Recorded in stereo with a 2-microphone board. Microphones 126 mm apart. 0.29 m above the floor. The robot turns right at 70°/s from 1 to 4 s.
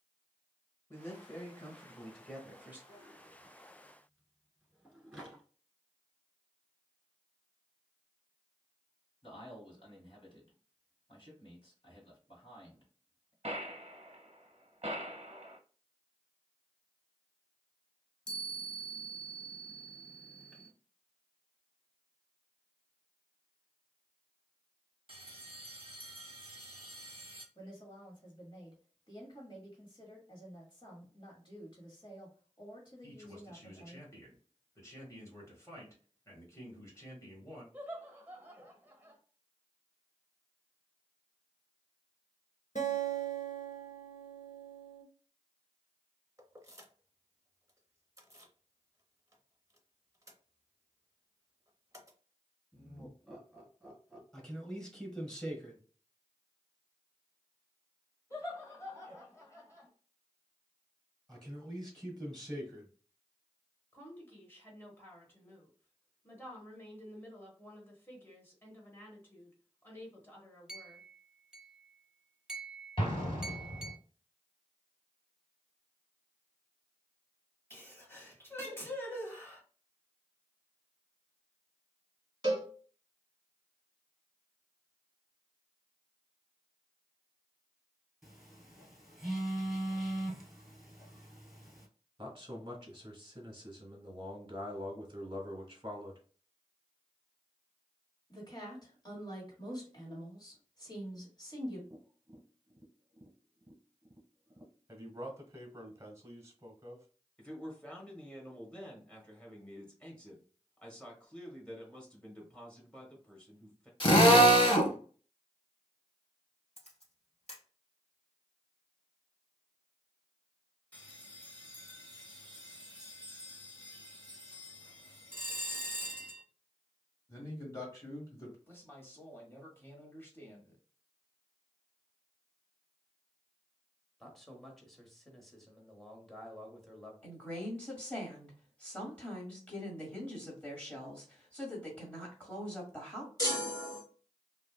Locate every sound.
0.9 s a man speaking: 25° left (ahead or behind), 0.9 m; by 2.8 s 15° right (ahead or behind), 0.9 m
2.9 s a drawer: 80° right, 1.3 m; by 5.4 s 5° right (ahead or behind), 1.3 m
9.2 s a man speaking: 45° left (ahead or behind), 1.6 m
13.4 s a gunshot: 60° right (ahead or behind), 0.6 m
18.3 s a chime: 10° left (ahead or behind), 1.2 m
25.1 s a bell: 40° right (ahead or behind), 0.7 m
27.6 s a woman speaking: 40° left (ahead or behind), 1.4 m
33.0 s a man speaking: 25° left (ahead or behind), 1.4 m
37.7 s laughter: 15° right (ahead or behind), 0.9 m
42.8 s a guitar: 85° left, 1.3 m
46.4 s keys jangling: 25° right (ahead or behind), 0.7 m
52.7 s laughter: 5° left (ahead or behind), 1.9 m
54.3 s a man speaking: 5° left (ahead or behind), 1.3 m
58.3 s laughter: 25° left (ahead or behind), 1.5 m
61.3 s a man speaking: 5° left (ahead or behind), 1.2 m
63.9 s a woman speaking: 15° left (ahead or behind), 1.0 m
70.7 s a clink: 5° right (ahead or behind), 0.8 m
73.0 s an explosion: 45° left (ahead or behind), 1.4 m
77.7 s a sneeze: 20° left (ahead or behind), 2.0 m
82.4 s a cowbell: 35° right (ahead or behind), 1.3 m
88.2 s a phone buzzing: 5° right (ahead or behind), 1.1 m
92.2 s a man speaking: 30° right (ahead or behind), 1.0 m
98.3 s a woman speaking: 35° left (ahead or behind), 1.6 m
101.9 s tapping: 20° right (ahead or behind), 0.7 m
104.9 s a man speaking: 25° right (ahead or behind), 1.2 m
107.4 s a man speaking: 10° left (ahead or behind), 1.1 m
114.0 s a drill: 45° left (ahead or behind), 0.7 m
116.8 s a camera shutter: 60° left (ahead or behind), 1.7 m
120.9 s a bell: 10° left (ahead or behind), 1.3 m
125.3 s a bell: 15° right (ahead or behind), 0.6 m
127.3 s a man speaking: 25° left (ahead or behind), 1.5 m
128.7 s a man speaking: 20° left (ahead or behind), 1.1 m
134.2 s a man speaking: 5° left (ahead or behind), 0.9 m
137.2 s a woman speaking: 10° left (ahead or behind), 1.6 m
143.4 s a chime: 30° left (ahead or behind), 1.7 m